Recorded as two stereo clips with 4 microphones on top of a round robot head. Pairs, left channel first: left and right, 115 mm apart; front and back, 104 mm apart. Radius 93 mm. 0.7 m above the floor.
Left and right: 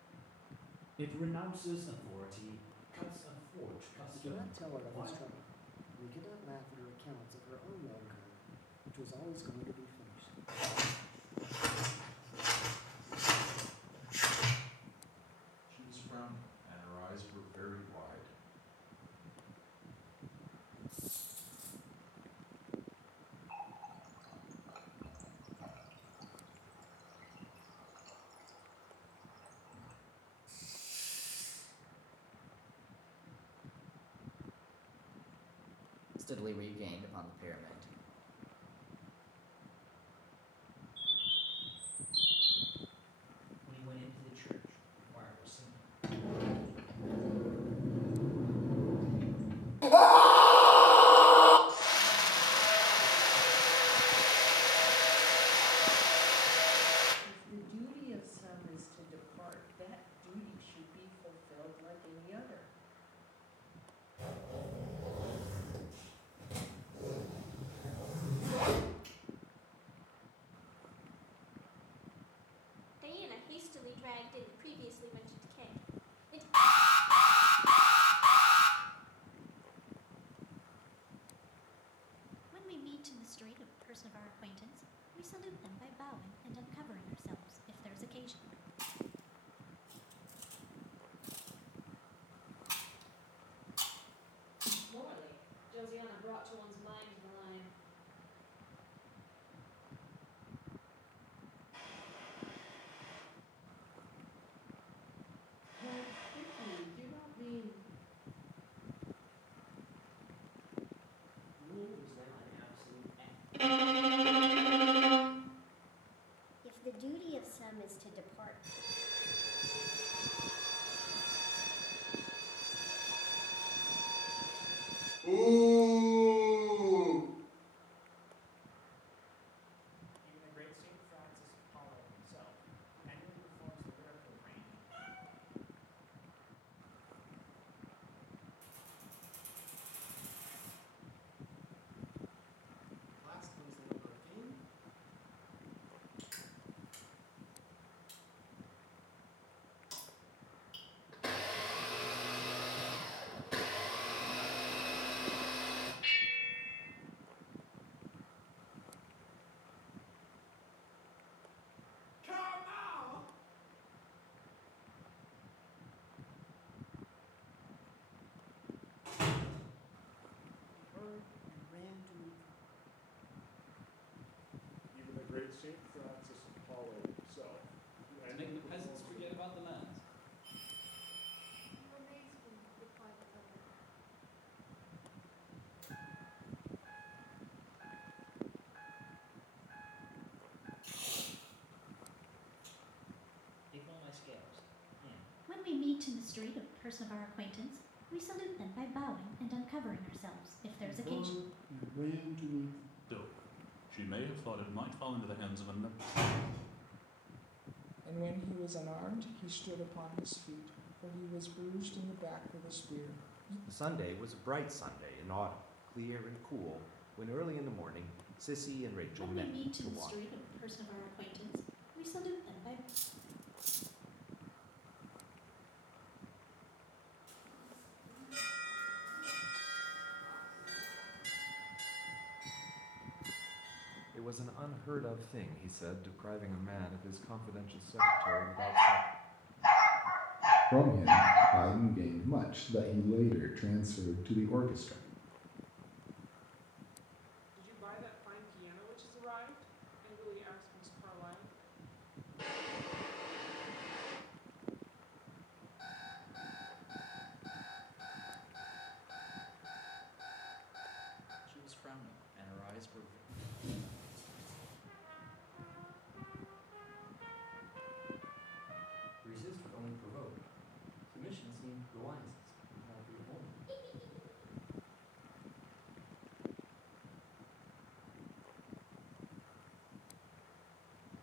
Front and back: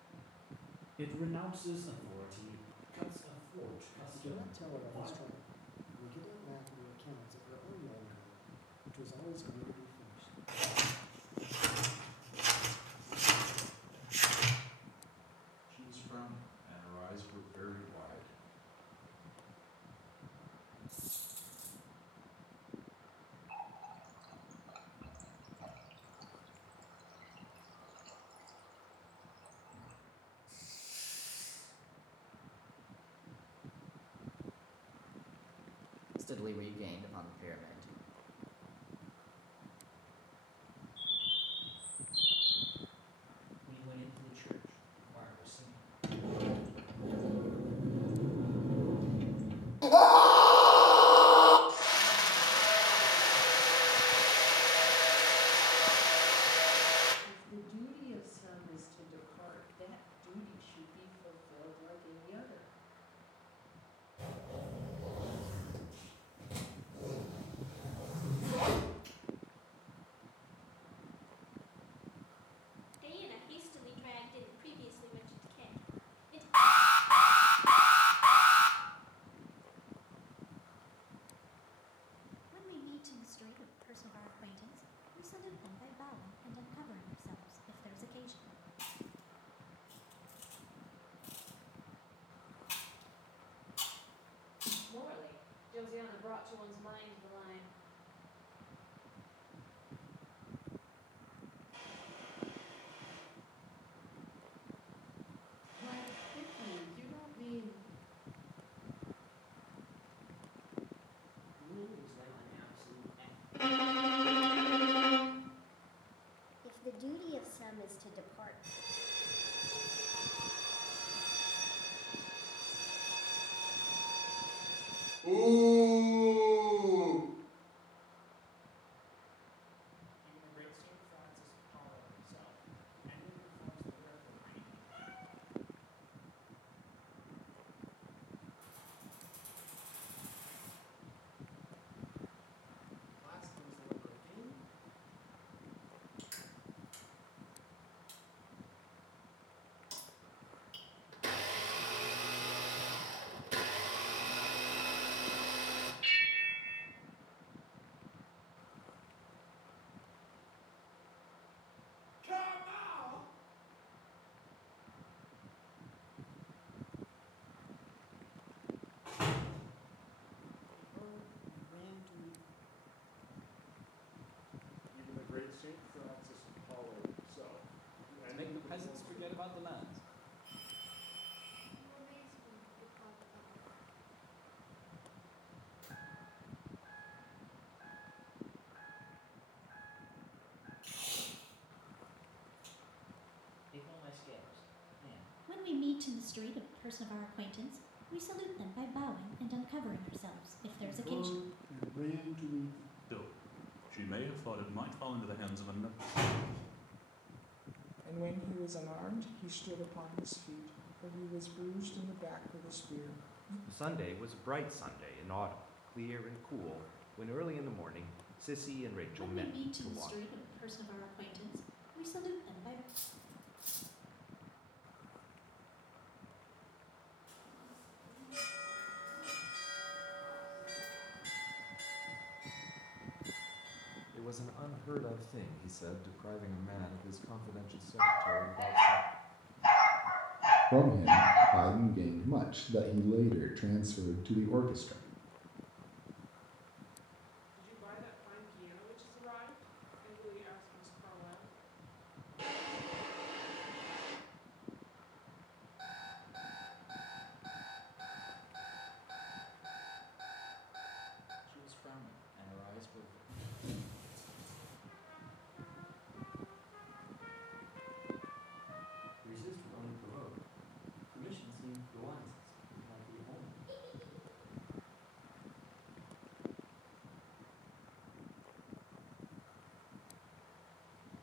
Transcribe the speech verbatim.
It renounces authority, cuts a forged custom. We cannot tell her of his trouble. We cannot laugh at her accounts of her own long career, which was always going to be finished. She was from, and her eyes were very wide. Steadily regained upon the pyramid. We went into the church. The choir was singing. The duty of some is to depart. That duty should be fulfilled like any other. Diana, hastily dragged in the previously wretched Kay. It when we meet in the street a person of our acquaintance, we salute them by bowing and uncovering ourselves if there's occasion. Morally, Josiana brought to one's mind the line, well, if you do not mean... Rules like an absolute act. If the duty of some is to depart... Ooh! Even the great Saint Francis Apollo himself, and who performs the miracle reign. Last one's a little thing. Even the great Saint Francis Apollo himself. To make the peasants forget about the nuns. Take all my scales. Yeah. When we meet in the street a person of our acquaintance, we salute them by bowing and uncovering ourselves if there's occasion. Ran to meet Though she may have thought it might fall into the hands of another. And when he was unarmed, he stood upon his feet, for he was bruised in the back with a spear. The Sunday was a bright Sunday in autumn, clear and cool, when early in the morning, Sissy and Rachel when met to walk. When we meet in the street a person of our acquaintance, we salute them by... It was an unheard of thing, he said, depriving a man of his confidential secretary without saying. From him, Haydn gained much that he later transferred to the orchestra. Did you buy that fine piano which has arrived? Angrily asked Miss Carlyle. She was frowning, and her eyes were... Resist would only provoke. Submission seemed the wisest, not the only.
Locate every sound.
1.0 s a man speaking: 110° right, 0.6 m; by 5.1 s 170° left, 4 m
4.1 s a man speaking: 15° left, 1.3 m
10.5 s scissors: 165° left, 0.6 m
15.7 s a man speaking: 140° right, 4.5 m
20.9 s a dropped coin: 155° left, 2.5 m
23.5 s a running tap: 150° right, 0.6 m
30.5 s a hiss: 65° right, 1.7 m
36.2 s a man speaking: 135° right, 0.7 m
41.0 s a bird: 115° right, 3 m
43.7 s a man speaking: 170° right, 3 m
46.0 s a sliding door: 170° left, 0.8 m
49.8 s a scream: 25° left, 0.8 m
51.7 s a scream: 45° left, 0.9 m
57.2 s a woman speaking: 25° right, 1.6 m
64.2 s a zipper: 130° right, 2.5 m
69.0 s a finger snap: 125° right, 4.5 m
73.0 s a woman speaking: 25° right, 1.4 m
76.5 s an alarm: 70° left, 1.1 m
82.5 s a woman speaking: 5° right, 0.8 m
88.8 s chewing: 30° right, 1.3 m
94.9 s a woman speaking: 110° right, 4 m
101.7 s a drawer: 160° left, 3 m
105.8 s a woman speaking: 90° left, 1.4 m
111.6 s a man speaking: 135° right, 1.2 m
113.5 s a violin: 65° right, 0.8 m
116.6 s a woman speaking: 50° left, 0.9 m
118.6 s a bell: 150° right, 3.5 m
125.2 s a shout: 160° left, 2 m
130.2 s a man speaking: 35° left, 1.9 m
134.9 s a cat meowing: 95° right, 3.5 m
138.6 s keys jangling: 125° right, 1.2 m
143.2 s a man speaking: 80° right, 1.5 m
146.2 s crushing: straight behind, 2.5 m
151.1 s a blender: 175° left, 0.8 m
156.0 s a bell: 155° left, 1.5 m
162.2 s a shout: straight behind, 4.5 m
169.1 s a door slam: 100° right, 1.4 m
170.8 s a man speaking: 20° left, 0.9 m
174.9 s a man speaking: 45° left, 1.6 m
178.3 s a man speaking: 120° left, 1.3 m
180.4 s a phone ringing: 115° right, 2.5 m
181.8 s a woman speaking: 165° right, 1.6 m
185.8 s a chime: 100° right, 2.5 m
190.8 s tape being pulled: 155° right, 4 m
193.7 s a man speaking: 75° right, 2 m
195.5 s a woman speaking: 170° right, 0.7 m
200.8 s a man speaking: 90° right, 0.8 m
203.1 s a man speaking: 50° left, 1.1 m
206.0 s a door slam: 125° right, 4 m
208.1 s a woman speaking: 120° right, 0.9 m
213.7 s a man speaking: 110° right, 0.6 m
219.2 s a woman speaking: 45° left, 1.7 m
222.9 s cutlery clinking: 105° right, 0.5 m
227.3 s a chime: 105° right, 2.5 m
234.1 s a man speaking: 20° right, 0.7 m
238.0 s a dog barking: 40° left, 1.7 m
240.7 s a man speaking: 160° left, 0.7 m
247.6 s a woman speaking: 40° right, 1.4 m
252.4 s a drawer: 150° left, 1.2 m
255.8 s an alarm clock: 140° left, 1.3 m
261.5 s a man speaking: 5° right, 1.3 m
263.3 s running footsteps: 140° right, 2.5 m; by 264.7 s straight behind, 2.5 m
264.8 s a trumpet: 50° right, 1.0 m
269.2 s a man speaking: straight behind, 2.5 m
273.7 s a giggle: 175° left, 3 m